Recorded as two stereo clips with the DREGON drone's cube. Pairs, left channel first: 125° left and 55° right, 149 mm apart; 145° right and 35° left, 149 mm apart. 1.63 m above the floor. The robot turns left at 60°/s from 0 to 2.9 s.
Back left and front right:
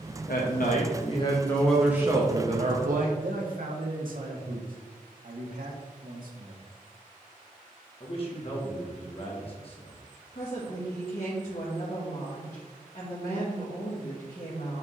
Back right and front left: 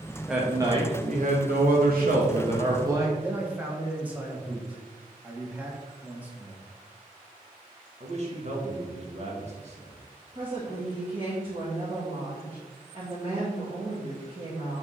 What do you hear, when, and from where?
0.3 s a man speaking: 120° left, 0.9 m; by 3.1 s 35° right, 0.9 m
3.2 s a man speaking: 45° right, 1.5 m
8.0 s a man speaking: 75° left, 1.9 m
10.3 s a woman speaking: 90° left, 2 m